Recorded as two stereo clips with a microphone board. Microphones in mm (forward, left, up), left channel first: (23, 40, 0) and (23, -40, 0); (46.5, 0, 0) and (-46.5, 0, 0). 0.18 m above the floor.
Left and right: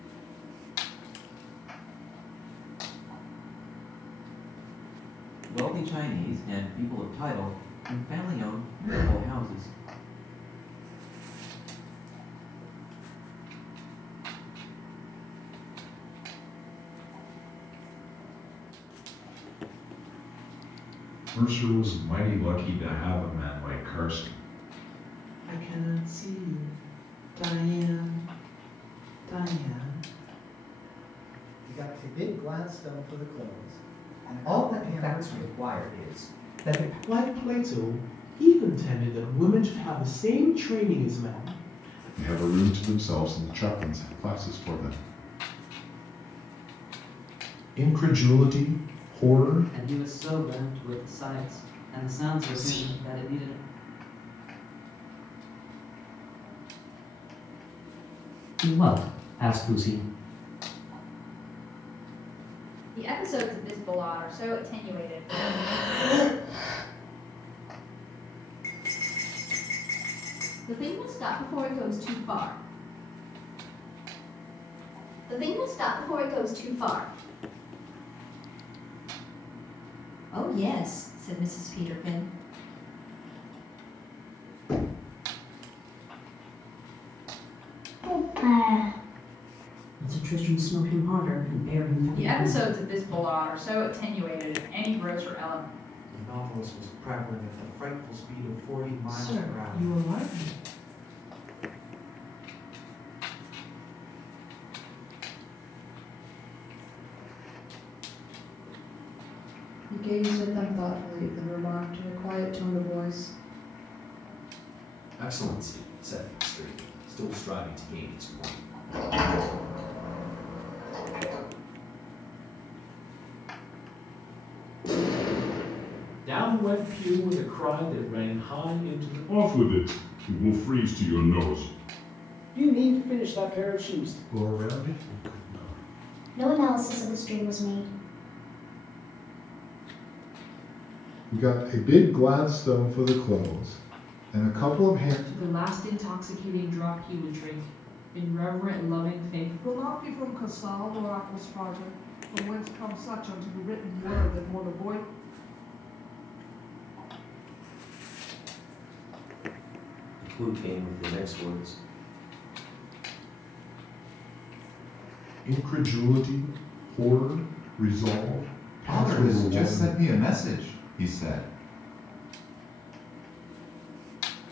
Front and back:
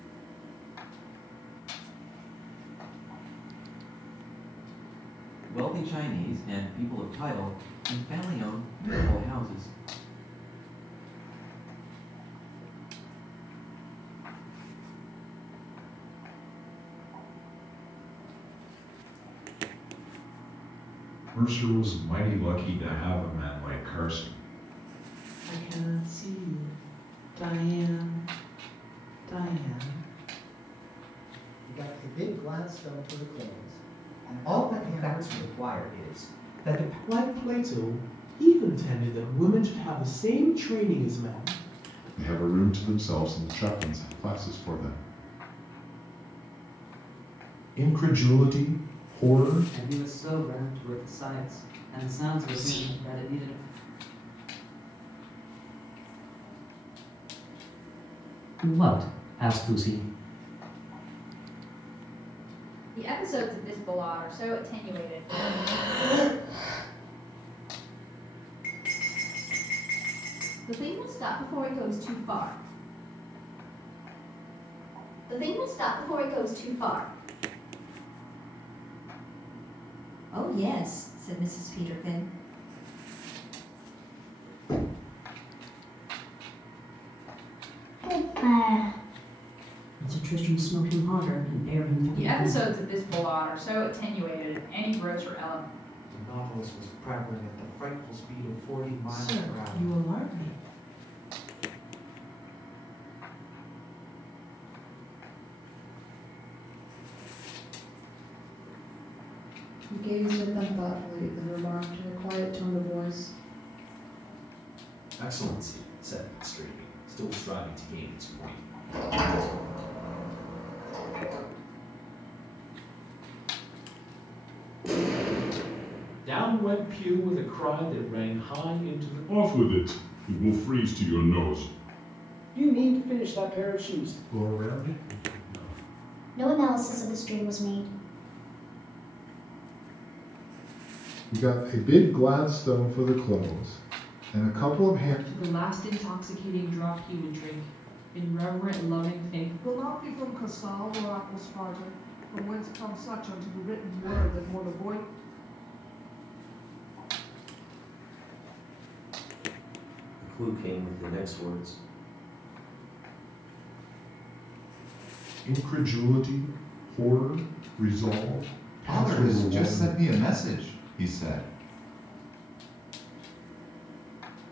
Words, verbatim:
Wealthy Chinese and people of title in family-owned, beautiful houses. Mercer was mighty lucky to have a man like Carson. I cannot see you. Diane. Diane. He got the big Gladstone for the clothes. And all that the facts require is that the... Like Plato, he contended that women should have the same training as men. They have a room to themselves and the chaplains have classes for them. Incredulity, horror... And he was sober with the sights, and the sounds of him that it needed... What? Asked Lucy. The episodes of this ballade are so attenuated. The thing will stop before it goes too far. The thing will stop before it goes too far. Oh, yes, said Missus Peterkin. Goodbye. Sir Tristram smote him harder and bare him. The episodes of this ballade are so attenuated in any grosser element. The Nautilus was traveling at the frightful speed of forty miles Sir, per hour. You alarm me. He gazed at them thoughtfully, then remarked in a quiet tone of voice. Excellency, said Master Amy, still striving to gain his point. Down went Pew with a cry that rang high into the... Off with it! It will freeze to your nose. You mean to finish that pair of shoes? Go around it? No. No analysis of the string was made. We got a big Gladstone for the clothes, and a couple of hands... To the last intoxicating drop he would drink, in reverent, loving faith. Will not be from Casal or Aquasparta, from whence comes such unto the written word that more avoid... The clue came with the next words. Incredulity, horror, resolve... Father has just sent me a message, he said.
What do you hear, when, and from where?
5.5 s a man speaking: 95° right, 1.9 m
8.8 s breathing: 50° right, 0.5 m
21.3 s a man speaking: 105° right, 1.7 m
25.5 s a woman speaking: 120° right, 1.2 m
31.7 s a man speaking: 90° right, 1.8 m
34.5 s a man speaking: 90° right, 1.4 m
37.1 s a woman speaking: 175° left, 1.3 m
42.2 s a man speaking: 60° left, 1.2 m
47.8 s a man speaking: 5° left, 1.0 m
49.7 s a man speaking: 160° right, 1.1 m
52.5 s whispering: 95° right, 1.3 m
58.6 s a man speaking: 90° left, 1.1 m
62.9 s a woman speaking: 140° right, 1.7 m
65.3 s breathing: 175° right, 1.1 m
68.6 s cutlery clinking: 110° left, 0.9 m
70.7 s a woman speaking: 165° left, 1.3 m
75.3 s a woman speaking: 10° right, 1.7 m
80.3 s a woman speaking: 150° left, 1.0 m
84.7 s knocking: 20° left, 1.6 m
88.0 s a child speaking: 50° right, 0.6 m
90.0 s a woman speaking: 95° right, 1.4 m
92.1 s a woman speaking: 50° right, 1.5 m
96.1 s a man speaking: 50° right, 1.0 m
99.1 s a woman speaking: 30° right, 1.0 m
109.9 s a woman speaking: 155° right, 1.9 m
115.2 s a man speaking: 155° right, 1.9 m
118.9 s a sliding door: 125° right, 1.8 m
124.8 s an explosion: 95° left, 0.7 m
126.3 s a man speaking: 75° right, 1.4 m
129.3 s a man speaking: 75° left, 1.0 m
132.6 s a man speaking: 130° right, 1.2 m
134.3 s a man speaking: 30° left, 1.3 m
136.4 s a woman speaking: 80° right, 1.1 m
141.3 s a man speaking: 55° left, 1.2 m
145.2 s a woman speaking: 70° right, 1.5 m
149.6 s a woman speaking: 60° left, 1.1 m
154.0 s breathing: 155° right, 0.8 m
160.2 s a man speaking: 150° right, 2.0 m
165.4 s a man speaking: 125° left, 1.1 m
168.9 s a man speaking: 75° left, 1.1 m